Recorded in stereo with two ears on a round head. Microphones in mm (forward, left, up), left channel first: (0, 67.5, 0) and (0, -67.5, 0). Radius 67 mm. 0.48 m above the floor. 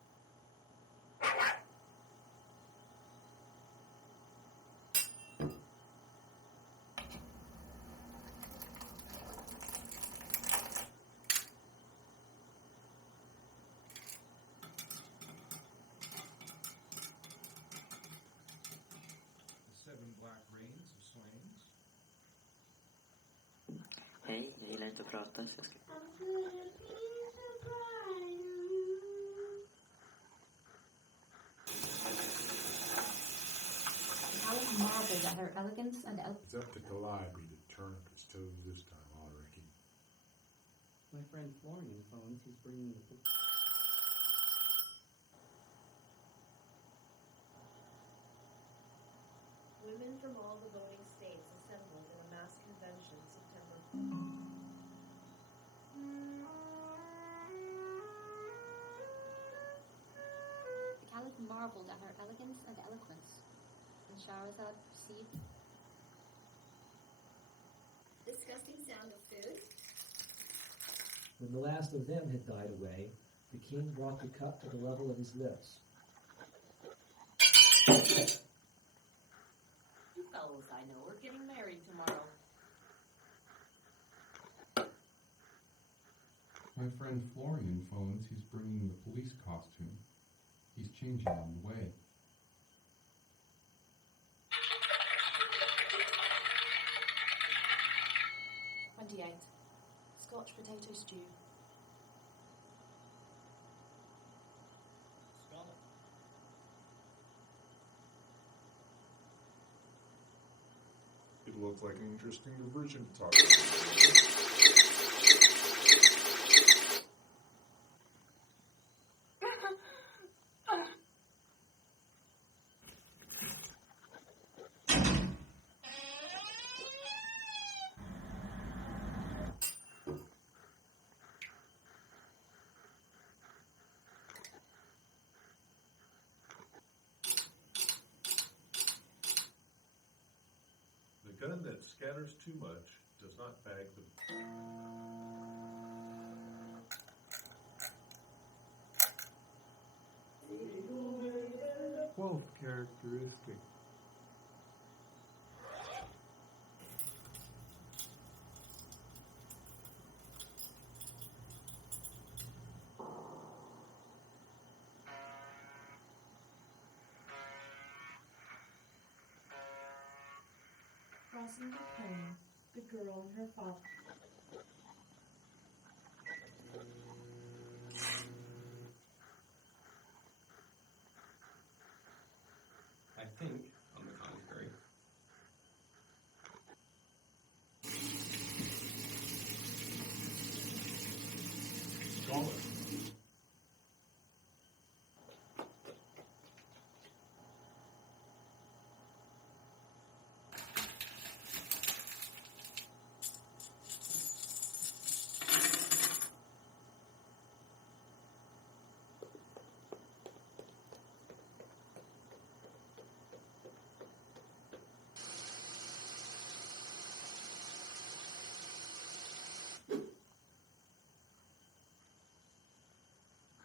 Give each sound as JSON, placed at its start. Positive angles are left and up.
{"t": 1.2, "sound": "a dog barking", "side_deg": 55, "distance_m": 0.6}
{"t": 4.9, "sound": "a clunk", "side_deg": -55, "distance_m": 0.9}
{"t": 7.0, "sound": "crumpling", "side_deg": -25, "distance_m": 1.1}
{"t": 9.9, "sound": "a camera shutter", "side_deg": -60, "distance_m": 1.2}
{"t": 14.6, "sound": "a pop", "side_deg": -35, "distance_m": 2.0}
{"t": 19.7, "sound": "a man speaking", "side_deg": -55, "distance_m": 3.0}
{"t": 23.7, "sound": "singing", "side_deg": 15, "distance_m": 0.5}
{"t": 25.9, "sound": "singing", "side_deg": 25, "distance_m": 1.5}
{"t": 31.7, "sound": "frying", "side_deg": -40, "distance_m": 1.2}
{"t": 34.3, "sound": "a woman speaking", "side_deg": -25, "distance_m": 0.8}
{"t": 36.4, "sound": "a man speaking", "side_deg": -15, "distance_m": 0.9}
{"t": 41.1, "sound": "a man speaking", "side_deg": 25, "distance_m": 1.1}
{"t": 43.2, "sound": "a phone ringing", "side_deg": -35, "distance_m": 1.9}
{"t": 49.8, "sound": "a woman speaking", "side_deg": -55, "distance_m": 2.0}
{"t": 53.9, "sound": "a ringtone", "side_deg": 25, "distance_m": 0.7}
{"t": 55.9, "sound": "a flute", "side_deg": -60, "distance_m": 2.5}
{"t": 61.0, "sound": "a woman speaking", "side_deg": -25, "distance_m": 0.7}
{"t": 65.3, "sound": "a thud", "side_deg": -55, "distance_m": 2.5}
{"t": 68.3, "sound": "crumpling", "side_deg": -60, "distance_m": 1.5}
{"t": 71.4, "sound": "a man speaking", "side_deg": -60, "distance_m": 3.0}
{"t": 77.4, "sound": "breaking glass", "side_deg": -55, "distance_m": 3.5}
{"t": 80.2, "sound": "a woman speaking", "side_deg": -40, "distance_m": 1.7}
{"t": 82.1, "sound": "chopping", "side_deg": 60, "distance_m": 1.0}
{"t": 86.8, "sound": "a man speaking", "side_deg": 35, "distance_m": 1.4}
{"t": 91.3, "sound": "dishes clattering", "side_deg": 0, "distance_m": 0.8}
{"t": 94.5, "sound": "typing on a keyboard", "side_deg": 75, "distance_m": 0.7}
{"t": 99.0, "sound": "a woman speaking", "side_deg": -30, "distance_m": 1.0}
{"t": 105.3, "sound": "a man speaking", "side_deg": -50, "distance_m": 2.0}
{"t": 111.5, "sound": "a man speaking", "side_deg": -55, "distance_m": 1.6}
{"t": 113.3, "sound": "an alarm", "side_deg": 5, "distance_m": 0.5}
{"t": 119.4, "sound": "a gasp", "side_deg": 10, "distance_m": 0.5}
{"t": 122.8, "sound": "tearing paper", "side_deg": 10, "distance_m": 0.8}
{"t": 124.9, "sound": "a door slam", "side_deg": -45, "distance_m": 2.0}
{"t": 128.0, "sound": "a bird", "side_deg": -80, "distance_m": 2.0}
{"t": 129.6, "sound": "a clunk", "side_deg": -30, "distance_m": 1.3}
{"t": 131.4, "sound": "a finger snap", "side_deg": -45, "distance_m": 3.0}
{"t": 134.3, "sound": "a finger snap", "side_deg": -50, "distance_m": 1.7}
{"t": 137.2, "sound": "a camera shutter", "side_deg": -50, "distance_m": 3.5}
{"t": 141.2, "sound": "a man speaking", "side_deg": -25, "distance_m": 2.0}
{"t": 144.2, "sound": "a microwave", "side_deg": -30, "distance_m": 1.0}
{"t": 146.9, "sound": "a camera shutter", "side_deg": -20, "distance_m": 0.5}
{"t": 150.4, "sound": "laughter", "side_deg": 20, "distance_m": 1.2}
{"t": 152.2, "sound": "a man speaking", "side_deg": -10, "distance_m": 0.7}
{"t": 155.4, "sound": "a zipper", "side_deg": -35, "distance_m": 2.0}
{"t": 156.8, "sound": "keys jangling", "side_deg": -55, "distance_m": 1.7}
{"t": 163.0, "sound": "an explosion", "side_deg": -5, "distance_m": 0.8}
{"t": 165.1, "sound": "a buzzer", "side_deg": -75, "distance_m": 3.5}
{"t": 171.3, "sound": "a woman speaking", "side_deg": -70, "distance_m": 4.0}
{"t": 173.8, "sound": "a microwave", "side_deg": -70, "distance_m": 1.9}
{"t": 177.9, "sound": "tearing paper", "side_deg": -15, "distance_m": 0.9}
{"t": 183.2, "sound": "a man speaking", "side_deg": -50, "distance_m": 2.5}
{"t": 187.8, "sound": "boiling", "side_deg": -55, "distance_m": 4.0}
{"t": 192.1, "sound": "a man speaking", "side_deg": 0, "distance_m": 1.7}
{"t": 195.3, "sound": "running footsteps", "side_deg": -40, "distance_m": 1.8}
{"t": 200.5, "sound": "crumpling", "side_deg": -40, "distance_m": 2.5}
{"t": 203.2, "sound": "a dropped coin", "side_deg": 80, "distance_m": 0.6}
{"t": 209.2, "sound": "running footsteps", "side_deg": 35, "distance_m": 0.8}
{"t": 215.2, "sound": "a hiss", "side_deg": -25, "distance_m": 0.7}
{"t": 219.9, "sound": "a whoosh", "side_deg": -80, "distance_m": 0.5}